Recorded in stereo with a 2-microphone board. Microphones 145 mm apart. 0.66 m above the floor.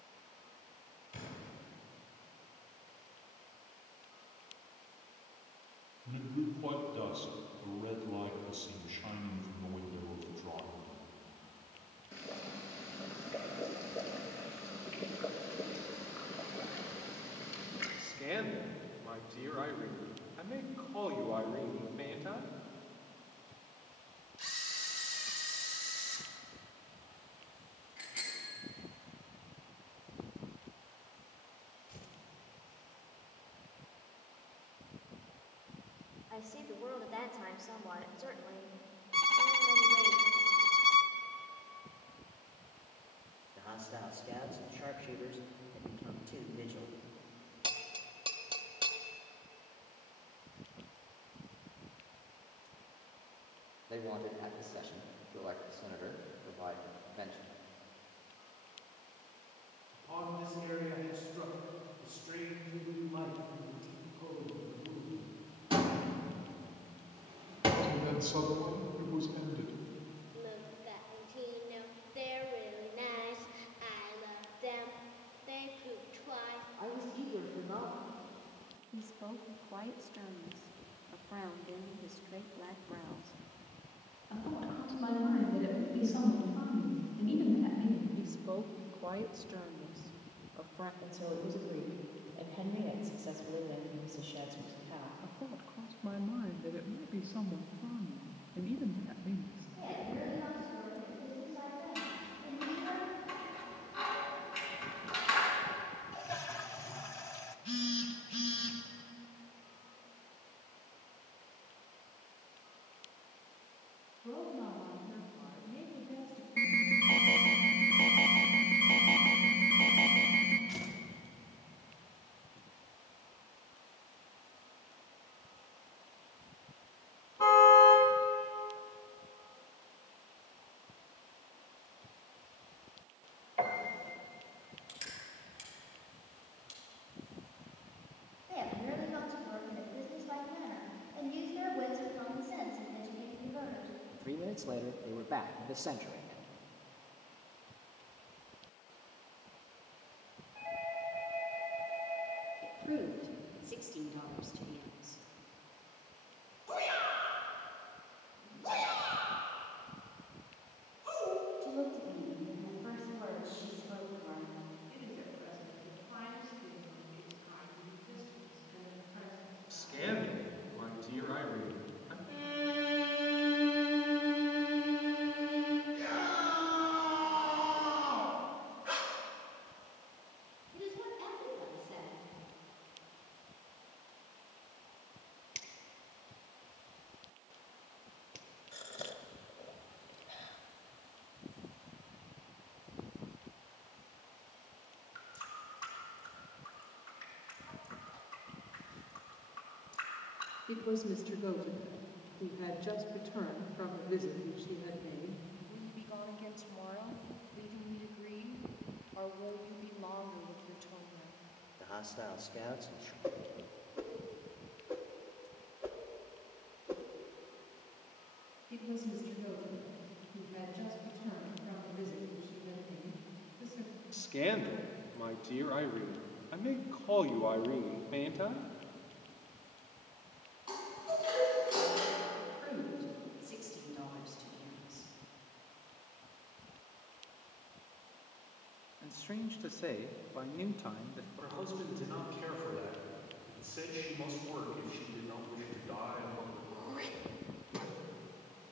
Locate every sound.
1.1 s an explosion: 70° left (ahead or behind), 1.4 m
6.0 s a man speaking: 50° right (ahead or behind), 1.9 m
12.1 s boiling: 15° left (ahead or behind), 3 m
18.0 s a man speaking: 10° right (ahead or behind), 1.8 m
24.4 s a camera shutter: 55° left (ahead or behind), 2 m
28.0 s a bicycle bell: 10° right (ahead or behind), 3 m
31.9 s tearing paper: 70° left (ahead or behind), 1.4 m
36.3 s a woman speaking: centre (ahead or behind), 1.6 m
39.1 s a violin: 45° right (ahead or behind), 0.6 m
43.5 s a man speaking: 15° right (ahead or behind), 2 m
47.6 s a bell: 35° right (ahead or behind), 0.7 m
53.9 s a man speaking: 35° right (ahead or behind), 1.7 m
59.9 s a man speaking: 40° right (ahead or behind), 5.5 m
65.7 s a door slam: 35° right (ahead or behind), 1.4 m
67.9 s a woman speaking: 65° right (ahead or behind), 1.8 m
70.3 s singing: 70° right (ahead or behind), 0.9 m
76.8 s a woman speaking: 45° right (ahead or behind), 1.4 m
78.9 s a woman speaking: 20° right (ahead or behind), 0.8 m
84.3 s a woman speaking: 55° left (ahead or behind), 2 m
88.2 s a woman speaking: 30° right (ahead or behind), 0.7 m
91.0 s a woman speaking: 50° right (ahead or behind), 1.3 m
95.2 s a woman speaking: 10° right (ahead or behind), 0.7 m
99.8 s a woman speaking: 25° right (ahead or behind), 5 m
102.0 s scissors: 5° left (ahead or behind), 4.5 m
106.1 s a toilet flushing: 20° left (ahead or behind), 0.6 m
107.7 s a phone buzzing: 45° left (ahead or behind), 1.7 m
114.2 s a woman speaking: 5° left (ahead or behind), 6 m
116.6 s an alarm: 15° left (ahead or behind), 0.9 m
120.7 s tearing paper: centre (ahead or behind), 1.4 m
127.4 s a car horn: 25° left (ahead or behind), 3 m
133.6 s a piano: 55° right (ahead or behind), 1.3 m
134.9 s crushing: 50° right (ahead or behind), 4 m
138.5 s a woman speaking: 20° right (ahead or behind), 3 m
144.1 s a man speaking: 20° right (ahead or behind), 0.6 m
150.6 s a doorbell: 25° right (ahead or behind), 6 m
152.6 s a woman speaking: 60° right (ahead or behind), 2.0 m
156.7 s a shout: 25° left (ahead or behind), 6 m
161.6 s a woman speaking: 20° right (ahead or behind), 3.5 m
164.9 s a woman speaking: 60° right (ahead or behind), 6 m
169.7 s a man speaking: 50° left (ahead or behind), 2.5 m
172.3 s a violin: 20° right (ahead or behind), 2.5 m
175.9 s a scream: 10° left (ahead or behind), 6 m
178.8 s breathing: 10° right (ahead or behind), 1.7 m
180.7 s a woman speaking: 35° right (ahead or behind), 5 m
185.6 s a finger snap: 60° right (ahead or behind), 1.2 m
188.7 s a gasp: 50° left (ahead or behind), 1.1 m
195.2 s a running tap: 30° left (ahead or behind), 3 m
200.7 s a woman speaking: 35° left (ahead or behind), 1.6 m
205.7 s a woman speaking: 55° left (ahead or behind), 1.0 m
211.8 s a man speaking: 30° left (ahead or behind), 1.0 m
213.2 s a whoosh: 15° right (ahead or behind), 1.1 m
218.7 s a woman speaking: 70° right (ahead or behind), 5 m
224.1 s a man speaking: 55° left (ahead or behind), 0.9 m
230.7 s a chime: 35° right (ahead or behind), 6.5 m
232.3 s a woman speaking: centre (ahead or behind), 5 m
239.0 s a man speaking: 15° left (ahead or behind), 0.6 m
241.4 s a man speaking: 15° right (ahead or behind), 2.5 m
246.7 s throat clearing: 5° right (ahead or behind), 2 m